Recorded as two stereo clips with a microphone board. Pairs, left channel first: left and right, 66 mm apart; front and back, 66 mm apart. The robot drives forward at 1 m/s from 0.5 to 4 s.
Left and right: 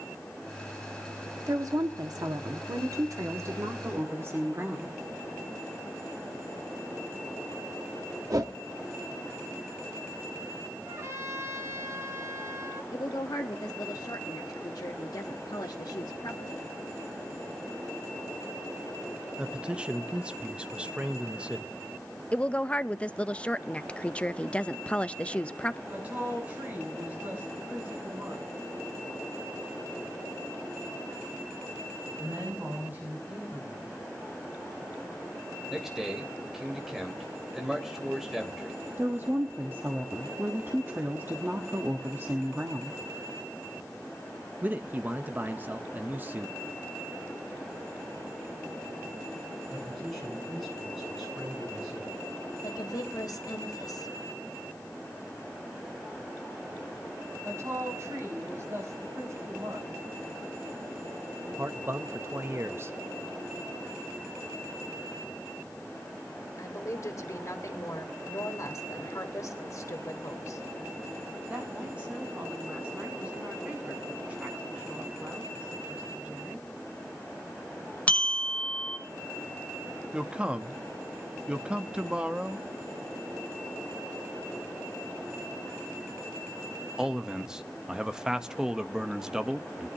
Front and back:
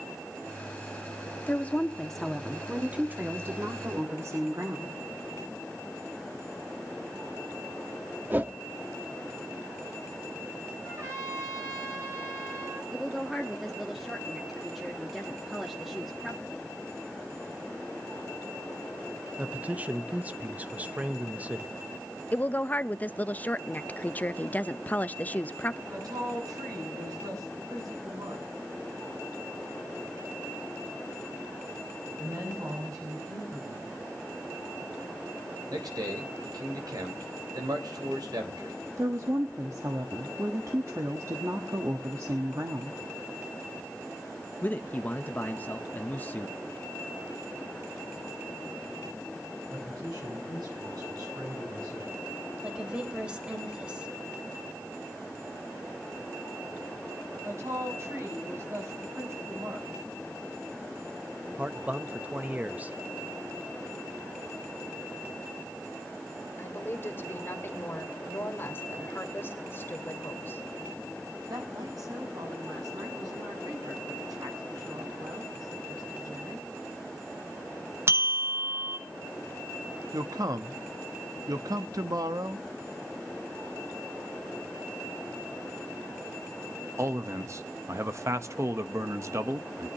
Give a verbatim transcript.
There was one place, however, where the two trails did not go over the same ground. You will go hard with this little shorthander creature who doesn't polish the shoes properly. A petition against peace was framed in the city. It will go hard with this little short-necked creature if he doesn't polish the shoes properly. A tall tree is less physical mark. The men volunteered eagerly. Next day, the king decamped and marched towards Daventry. There was one place, however, where the two trails did not go over the same ground. With it, he wanted to buy himself a new suit. A petition against peace was framed in the city. Like a vaporous amethyst. A tall tree is thus the principal mark. Heart bummed for twenty years. I believed it to be nothing more nor less than heartless and stupid hopes. That light snow falling last night was in our favor, but the tracks will show up well, suggested Jerry. You'll come. You'll come tomorrow? All events, I have a fast hold of Bernard's double and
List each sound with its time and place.
1.5 s a woman speaking: 60° right, 1.8 m; by 5.0 s 140° right, 2.5 m
8.3 s a whoosh: 115° right, 1.0 m
10.8 s a trumpet: 135° right, 5 m
12.9 s a woman speaking: 95° left, 1.2 m
19.4 s a man speaking: 145° right, 0.6 m
22.3 s a woman speaking: 35° left, 0.5 m
25.9 s a woman speaking: 155° right, 9 m
32.2 s a woman speaking: 150° right, 6.5 m
35.7 s a man speaking: 175° right, 3 m
39.0 s a woman speaking: 145° right, 1.2 m
44.6 s a man speaking: 45° right, 0.6 m
49.7 s a man speaking: straight behind, 9.5 m
52.6 s a woman speaking: 105° left, 3 m
57.4 s a woman speaking: 135° right, 5.5 m
61.6 s a man speaking: 120° right, 0.6 m
66.6 s a woman speaking: 55° left, 2.5 m
71.5 s a woman speaking: 160° right, 7 m
78.1 s a bell: 150° left, 1.3 m
80.1 s a man speaking: 160° right, 0.8 m
87.0 s a man speaking: 165° right, 0.9 m